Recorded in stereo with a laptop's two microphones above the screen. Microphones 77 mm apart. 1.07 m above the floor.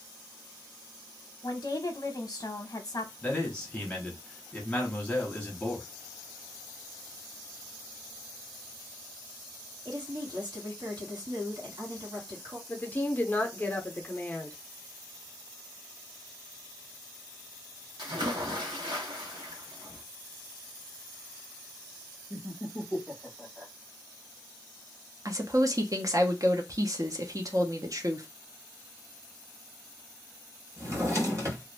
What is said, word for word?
When David Livingstone had supped... That is, he amended, if Mademoiselle isn't bored. It is needless to refer to the smooth and uninterrupted course. But the team did not get up at the command. I suppose he thinks I would go to pieces if he told me the truth.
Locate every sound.
1.4 s a woman speaking: 55° left (ahead or behind), 0.6 m
3.2 s a man speaking: 15° left (ahead or behind), 0.8 m
9.8 s a woman speaking: 65° right (ahead or behind), 1.3 m
12.7 s a woman speaking: 20° left (ahead or behind), 0.6 m
18.0 s a splash: 70° right (ahead or behind), 0.9 m
22.3 s laughter: centre (ahead or behind), 0.8 m
25.2 s a woman speaking: 45° right (ahead or behind), 0.6 m
30.8 s a drawer: 40° right (ahead or behind), 0.8 m